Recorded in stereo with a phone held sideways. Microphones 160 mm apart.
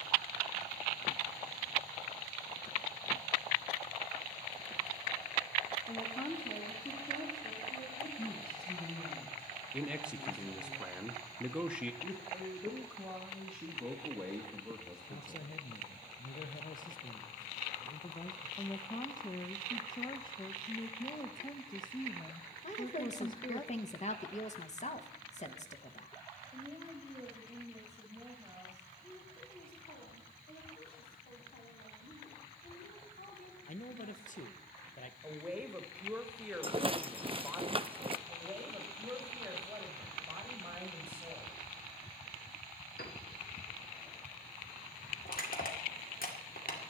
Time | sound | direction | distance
5.9 | a woman speaking | 15° left (ahead or behind) | 2.5 m
8.2 | a woman speaking | 65° left (ahead or behind) | 9 m
9.7 | a man speaking | 5° right (ahead or behind) | 0.7 m
12.0 | a man speaking | 5° right (ahead or behind) | 1.5 m
15.1 | a man speaking | 55° left (ahead or behind) | 1.0 m
18.6 | a woman speaking | 30° left (ahead or behind) | 0.8 m
22.6 | a woman speaking | 45° left (ahead or behind) | 1.3 m
26.5 | a woman speaking | 20° right (ahead or behind) | 5.5 m
29.0 | a woman speaking | 65° left (ahead or behind) | 7.5 m
33.7 | a man speaking | 55° left (ahead or behind) | 1.0 m
35.2 | a woman speaking | 5° right (ahead or behind) | 1.4 m
36.6 | a rattle | 35° right (ahead or behind) | 0.5 m
38.3 | a woman speaking | 10° right (ahead or behind) | 5.5 m
43.0 | a piano | 75° left (ahead or behind) | 2 m
45.2 | crushing | 65° left (ahead or behind) | 2.5 m